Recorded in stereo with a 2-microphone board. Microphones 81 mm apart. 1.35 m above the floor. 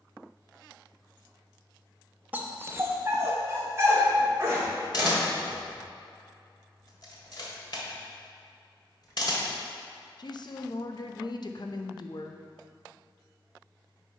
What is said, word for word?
Jisoo ordered me to come into work.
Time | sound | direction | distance
2.3 | a dog barking | 20° right (ahead or behind) | 0.7 m
4.9 | a camera shutter | 55° left (ahead or behind) | 1.6 m
10.2 | a woman speaking | 55° left (ahead or behind) | 0.6 m